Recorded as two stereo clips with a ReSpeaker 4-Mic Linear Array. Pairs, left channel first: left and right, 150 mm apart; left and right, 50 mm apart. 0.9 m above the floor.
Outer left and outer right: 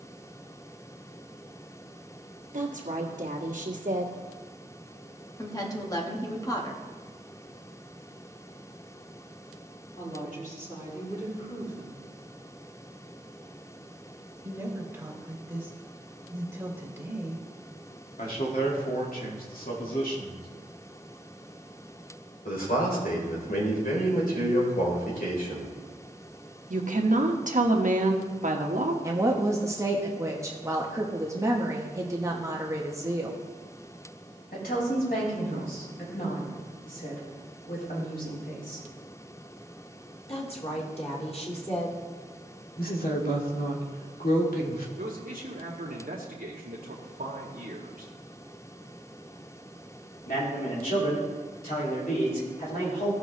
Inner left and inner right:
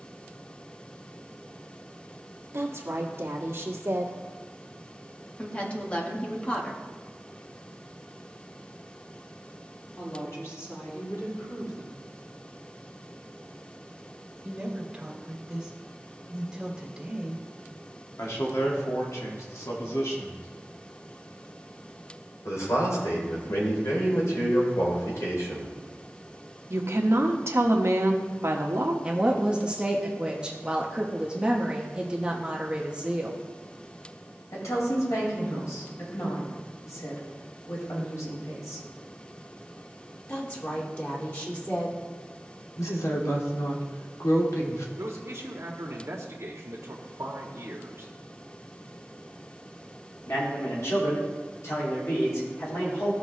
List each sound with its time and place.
2.5 s a woman speaking: 55° right (ahead or behind), 1.8 m
5.4 s a woman speaking: 25° left (ahead or behind), 1.6 m
10.0 s a woman speaking: 70° left (ahead or behind), 5 m
14.4 s a woman speaking: 15° right (ahead or behind), 2.5 m
18.2 s a man speaking: 75° left (ahead or behind), 1.9 m
22.4 s a man speaking: 75° left (ahead or behind), 3.5 m
26.7 s a woman speaking: 60° right (ahead or behind), 1.3 m
29.0 s a woman speaking: 20° right (ahead or behind), 1.0 m
34.5 s a woman speaking: 80° left, 4.5 m
40.3 s a woman speaking: 45° left (ahead or behind), 2.5 m
42.8 s a woman speaking: 75° left (ahead or behind), 2 m
45.0 s a man speaking: 75° right (ahead or behind), 1.4 m
50.2 s a man speaking: 70° left (ahead or behind), 3 m